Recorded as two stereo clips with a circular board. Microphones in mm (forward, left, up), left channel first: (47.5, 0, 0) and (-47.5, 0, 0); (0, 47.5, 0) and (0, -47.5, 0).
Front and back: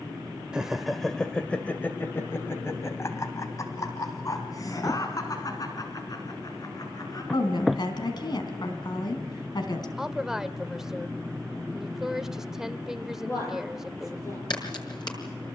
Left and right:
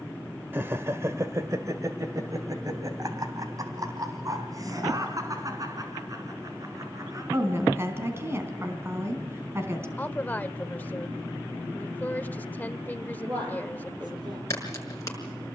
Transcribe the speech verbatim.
Oh no, that I can't, cried Polly. I've got to... I'll provide for her, sir. He flourished his ten fingers in what? The air as if they were...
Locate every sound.
0.5 s laughter: 110° right, 1.1 m; by 7.2 s 40° right, 5 m
7.3 s a woman speaking: 30° right, 3.5 m
10.0 s a woman speaking: 105° left, 0.9 m
13.2 s a woman speaking: 60° right, 8.5 m
14.5 s a crack: 35° left, 5.5 m